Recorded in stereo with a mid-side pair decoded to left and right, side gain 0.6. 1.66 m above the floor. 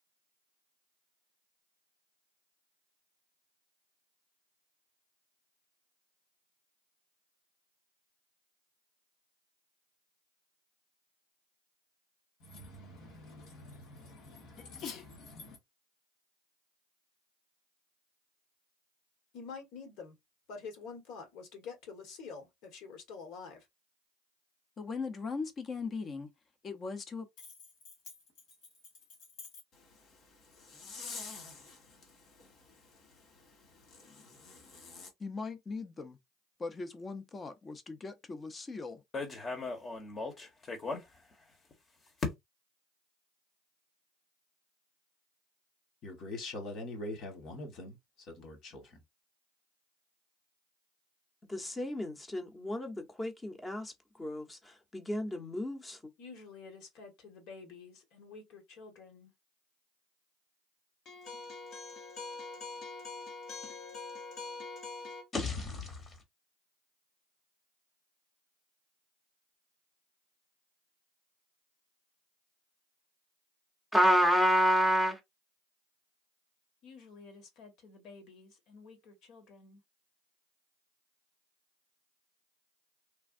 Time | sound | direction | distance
12.4 | keys jangling | 65° left | 1.9 m
14.6 | a sneeze | 60° left | 1.0 m
19.3 | a woman speaking | 70° left | 1.4 m
24.8 | a woman speaking | 35° left | 0.8 m
27.4 | keys jangling | 70° left | 1.8 m
29.7 | a zipper | 55° left | 1.5 m
35.2 | a woman speaking | 25° left | 0.7 m
39.1 | hammering | 35° left | 1.1 m
46.0 | a man speaking | 55° left | 1.5 m
51.4 | a woman speaking | 15° left | 0.9 m
56.2 | a woman speaking | 70° left | 1.5 m
61.0 | a guitar | 55° left | 1.4 m
65.3 | a pop | 35° left | 1.1 m
73.9 | a trumpet | 5° left | 0.8 m
76.8 | a woman speaking | 65° left | 1.4 m